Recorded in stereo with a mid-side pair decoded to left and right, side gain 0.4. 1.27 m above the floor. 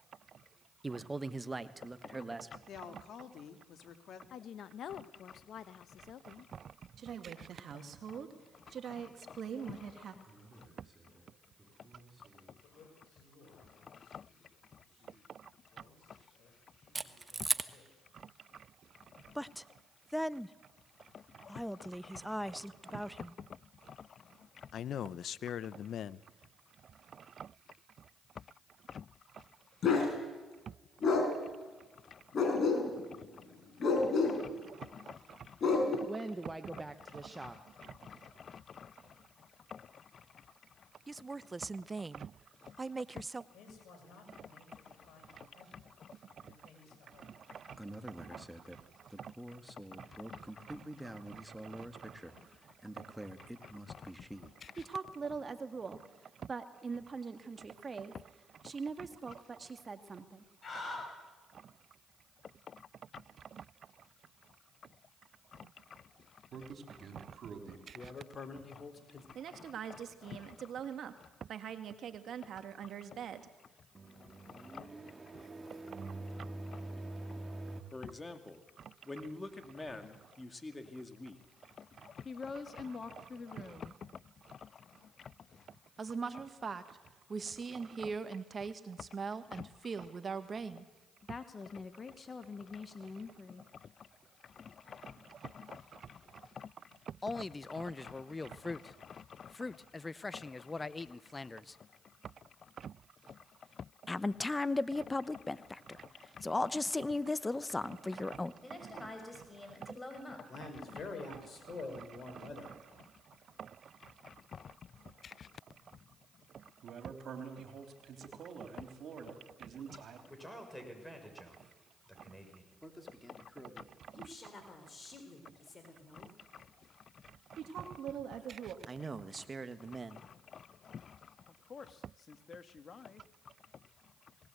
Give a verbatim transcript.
He was holding his light to look at her last. The alcalde was request. I do not know, of course, why the house is open. Should I wake the household? Should I explain what had happened? But then, wildly his eyes looked about him. I know the spirit of the men. When do I go back to the shop? Use worthless and vain. Why make yourself... Another letter said that the poor soul broke completely down when he saw Laura's picture and declared it must be she. He talked little as a rule, but in the pungent country phrase, she never spoke, but she said something. Ruthless began to curl the... Whoever permanently holds pins. They next devised a scheme to blow him up by hiding a keg of gunpowder under his bed. For example, when you look at man, you see that he is weak. He rose and walked through the room. As a matter of fact, we see and hear and taste and smell and feel with our brain. The bachelors made a great show of indignation and inquiry. Only these oranges were real fruit. Fruit as refreshing as what I ate in Flanders. Haven't time to be a public benefactor, so I'll just sing you this little song for your own. They next devised a scheme to blow him up. Land is very apt to spoil in warm weather. Whoever permanently holds Pensacola in Florida is entitled. Which I'll take advantage of. The Canadian. Porthos began to curl the... You shut up or I'll shoot you, he said with an oath. He talked little as a rule. I know the spirit of the men. Of course, since there she rides.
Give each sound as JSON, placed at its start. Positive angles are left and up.
{"t": 0.8, "sound": "a man speaking", "azimuth_deg": -20, "distance_m": 1.0}
{"t": 2.7, "sound": "a woman speaking", "azimuth_deg": 70, "distance_m": 2.0}
{"t": 4.3, "sound": "a woman speaking", "azimuth_deg": 70, "distance_m": 1.1}
{"t": 7.0, "sound": "a woman speaking", "azimuth_deg": -60, "distance_m": 2.5}
{"t": 10.2, "sound": "a man speaking", "azimuth_deg": -25, "distance_m": 9.5}
{"t": 12.6, "sound": "a man speaking", "azimuth_deg": 65, "distance_m": 7.0}
{"t": 16.9, "sound": "a camera shutter", "azimuth_deg": -20, "distance_m": 1.2}
{"t": 19.4, "sound": "a woman speaking", "azimuth_deg": 5, "distance_m": 0.7}
{"t": 24.7, "sound": "a man speaking", "azimuth_deg": 65, "distance_m": 0.6}
{"t": 29.8, "sound": "a dog barking", "azimuth_deg": 55, "distance_m": 5.5}
{"t": 36.1, "sound": "a woman speaking", "azimuth_deg": -15, "distance_m": 1.2}
{"t": 41.1, "sound": "a woman speaking", "azimuth_deg": -25, "distance_m": 0.6}
{"t": 43.5, "sound": "a man speaking", "azimuth_deg": 70, "distance_m": 6.5}
{"t": 47.8, "sound": "a man speaking", "azimuth_deg": 0, "distance_m": 1.7}
{"t": 54.8, "sound": "a woman speaking", "azimuth_deg": -35, "distance_m": 1.8}
{"t": 60.6, "sound": "a scream", "azimuth_deg": 45, "distance_m": 5.5}
{"t": 66.5, "sound": "a man speaking", "azimuth_deg": -60, "distance_m": 3.5}
{"t": 67.9, "sound": "a man speaking", "azimuth_deg": 45, "distance_m": 3.0}
{"t": 69.3, "sound": "a woman speaking", "azimuth_deg": -65, "distance_m": 1.8}
{"t": 74.0, "sound": "a microwave", "azimuth_deg": -25, "distance_m": 2.0}
{"t": 77.9, "sound": "a man speaking", "azimuth_deg": 25, "distance_m": 2.5}
{"t": 82.2, "sound": "a woman speaking", "azimuth_deg": 45, "distance_m": 1.8}
{"t": 86.0, "sound": "a woman speaking", "azimuth_deg": -40, "distance_m": 1.8}
{"t": 91.2, "sound": "a woman speaking", "azimuth_deg": 40, "distance_m": 1.4}
{"t": 97.2, "sound": "a man speaking", "azimuth_deg": 25, "distance_m": 0.7}
{"t": 104.1, "sound": "a woman speaking", "azimuth_deg": 20, "distance_m": 0.8}
{"t": 108.6, "sound": "a woman speaking", "azimuth_deg": 20, "distance_m": 5.5}
{"t": 110.5, "sound": "a man speaking", "azimuth_deg": 45, "distance_m": 6.0}
{"t": 116.8, "sound": "a man speaking", "azimuth_deg": -65, "distance_m": 3.5}
{"t": 120.3, "sound": "a man speaking", "azimuth_deg": 5, "distance_m": 6.5}
{"t": 122.8, "sound": "a man speaking", "azimuth_deg": 10, "distance_m": 3.5}
{"t": 124.1, "sound": "a woman speaking", "azimuth_deg": 40, "distance_m": 4.0}
{"t": 127.6, "sound": "a woman speaking", "azimuth_deg": -70, "distance_m": 1.9}
{"t": 128.9, "sound": "a man speaking", "azimuth_deg": -30, "distance_m": 1.5}
{"t": 131.5, "sound": "a man speaking", "azimuth_deg": 50, "distance_m": 1.6}